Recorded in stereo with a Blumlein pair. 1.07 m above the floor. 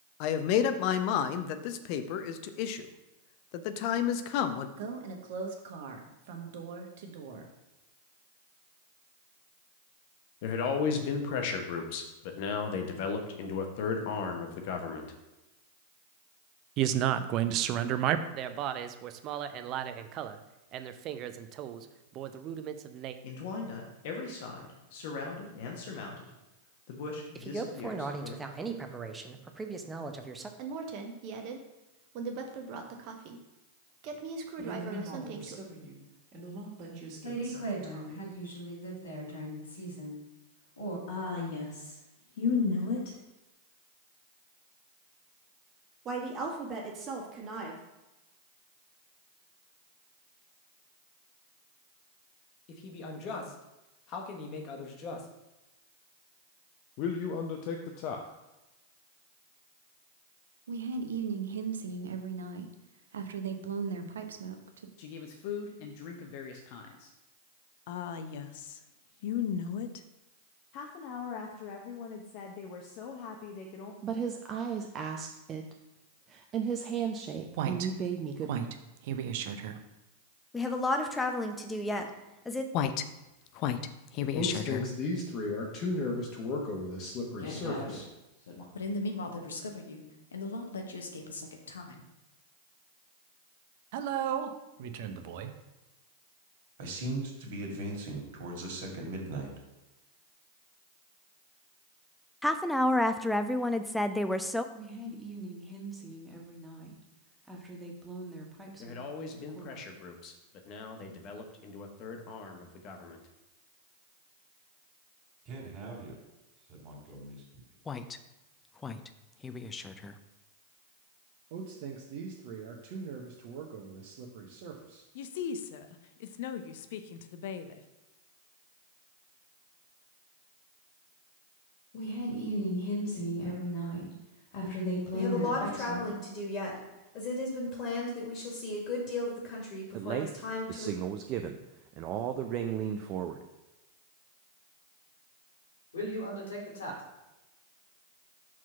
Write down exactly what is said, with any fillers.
I have made up my mind that this paper is to issue, that the time has come when... Go in a closed car from door to door. There had always been pressure groups, but now they developed into a third arm of the government. He is not going to surrender my... Their bodies were smaller and lighter in color, and their fingers and toes bore the rudiments of nature. Entwined on every side, surrounded and surmounted, the bush... If you go before an audience without any preparation or previous knowledge of your subject... And Morton, he added, when the butler brought the coffee, get me a screwdriver or something. And the long benches... Lady Claiborne had usually lived there during the season. Or... Ah, yes. You know it? Why, the alphabet itself connived. If he be unjust, how can he make others just? Will you undertake the task? We had evening hymn singing every night, after they'd blown their pipe smoke to... She gave us food and drink of various kinds. Ah, yes. You know it? Half an hour after everyone had said they were so happy they could only... But his eyes asked it, and his hand shake when he bade me good night. Quite, he reassured her. We have a lot of traveling to do yet, as it... Quite, quite, he reassured her. These three are too nervous to work over this slippery and surface. But in the meanwhile, they discovered you, and the long ledgers gave a second time. Hello, returned the boy. I seemed to be advancing towards the second midnight. Half an hour after everyone had said they were so... We had evening hymn singing every night, after they'd blown their pipes... There had always been pressure groups, but now they developed into a third arm of the government. Can't have you, said Montgomery's companion. Quite, quite, he reassured her. Oates thinks these three are too nervous to work over this slippery surface. You see, sir, it's no use speaking to the bailiff. We had evening hymn singing every night after they played. We have a lot of traveling to do yet, as it has been planned that we shall see a good deal of the country before it's time to... the signal was given, and all the ring leaned forward. Will you undertake the task?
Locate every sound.
0.2 s a man speaking: 45° left, 0.7 m
4.8 s a woman speaking: 55° right, 1.4 m
10.4 s a man speaking: 50° left, 1.2 m
16.8 s a man speaking: 40° right, 0.6 m
18.3 s a man speaking: 35° right, 0.7 m
23.2 s a man speaking: 50° left, 1.2 m
27.4 s a man speaking: 15° right, 1.0 m
30.6 s a woman speaking: 45° right, 1.2 m
34.6 s a woman speaking: 35° right, 2 m
37.2 s a woman speaking: 70° left, 3 m
41.1 s a woman speaking: 55° left, 1.7 m
46.0 s a woman speaking: 30° right, 2.0 m
52.7 s a man speaking: 35° left, 1.4 m
57.0 s a man speaking: 45° left, 0.7 m
60.7 s a woman speaking: 65° right, 0.9 m
65.0 s a man speaking: 45° left, 0.8 m
67.9 s a woman speaking: 50° left, 0.7 m
70.7 s a woman speaking: 40° left, 0.9 m
74.0 s a woman speaking: 25° right, 0.7 m
77.6 s a woman speaking: 50° right, 0.8 m
80.5 s a woman speaking: 10° left, 1.0 m
82.7 s a woman speaking: 40° left, 0.6 m
84.3 s a man speaking: 35° left, 1.3 m
87.4 s a man speaking: 60° left, 1.4 m
88.7 s a woman speaking: 65° left, 1.1 m
93.9 s a man speaking: 50° right, 0.9 m
96.8 s a man speaking: 55° right, 2.0 m
102.4 s a woman speaking: 5° left, 0.6 m
104.7 s a woman speaking: 5° right, 1.6 m
108.8 s a man speaking: 35° left, 1.3 m
115.5 s a man speaking: 35° right, 2.5 m
117.8 s a woman speaking: 20° left, 0.6 m
121.5 s a man speaking: 50° right, 1.0 m
125.2 s a woman speaking: 55° left, 0.6 m
131.9 s a woman speaking: 50° left, 2 m
135.1 s a woman speaking: 40° left, 1.9 m
139.9 s a man speaking: 40° right, 0.6 m
145.9 s a man speaking: 65° left, 2.5 m